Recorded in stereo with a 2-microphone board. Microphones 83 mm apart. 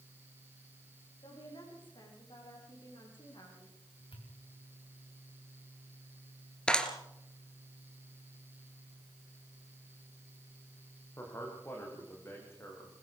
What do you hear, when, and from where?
1.2 s a woman speaking: 80° left, 9.5 m
4.1 s a pop: 85° left, 4 m
6.7 s a clap: 10° left (ahead or behind), 1.9 m
11.2 s a man speaking: 30° left (ahead or behind), 8.5 m